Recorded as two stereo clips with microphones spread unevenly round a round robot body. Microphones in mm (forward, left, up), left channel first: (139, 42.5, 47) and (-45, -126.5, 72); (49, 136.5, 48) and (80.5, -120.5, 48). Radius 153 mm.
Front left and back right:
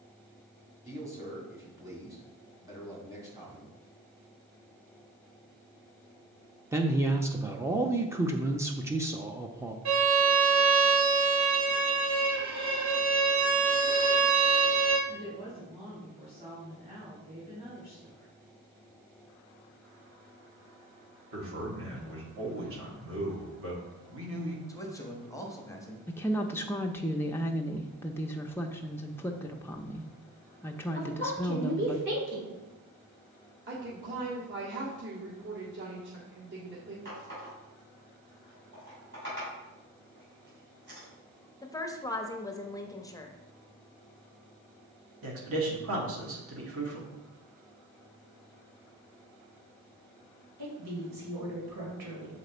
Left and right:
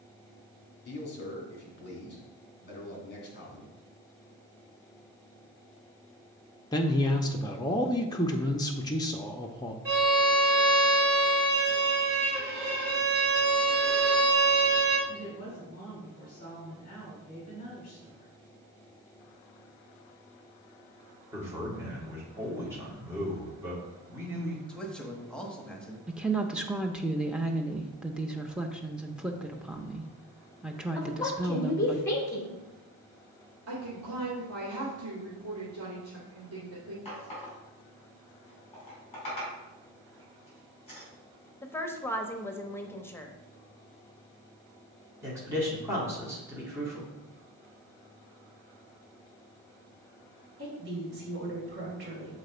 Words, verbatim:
Deal, sir, if you please. Better luck next time. Then he asked about all the accoutrements which he saw upon. And it wasn't long before Solomon Owl gave another snort. Ferdinand was always on the move, but we knew he... Switzerland also has an... I cannot describe to you the agony that these reflections inflicted upon me. I tried to dispel them, but... What can you be thinking? I can climb if I have to, reported Johnny Chuck indignantly. The first rising was in Lincolnshire. The expedition promises to be fruitful. Take these, he ordered peremptorily.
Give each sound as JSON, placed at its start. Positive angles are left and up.
{"t": 0.8, "sound": "a man speaking", "azimuth_deg": 140, "distance_m": 1.6}
{"t": 6.7, "sound": "a man speaking", "azimuth_deg": 145, "distance_m": 0.6}
{"t": 9.8, "sound": "a violin", "azimuth_deg": -140, "distance_m": 1.9}
{"t": 15.1, "sound": "a woman speaking", "azimuth_deg": 155, "distance_m": 2.0}
{"t": 21.3, "sound": "a man speaking", "azimuth_deg": -165, "distance_m": 1.7}
{"t": 24.7, "sound": "a man speaking", "azimuth_deg": 15, "distance_m": 1.2}
{"t": 26.1, "sound": "a woman speaking", "azimuth_deg": 0, "distance_m": 0.6}
{"t": 30.9, "sound": "a woman speaking", "azimuth_deg": 175, "distance_m": 1.9}
{"t": 33.7, "sound": "a woman speaking", "azimuth_deg": -100, "distance_m": 1.8}
{"t": 37.0, "sound": "a running tap", "azimuth_deg": 170, "distance_m": 3.0}
{"t": 41.6, "sound": "a woman speaking", "azimuth_deg": 35, "distance_m": 0.8}
{"t": 45.2, "sound": "a man speaking", "azimuth_deg": -160, "distance_m": 1.4}
{"t": 50.6, "sound": "a woman speaking", "azimuth_deg": -135, "distance_m": 2.5}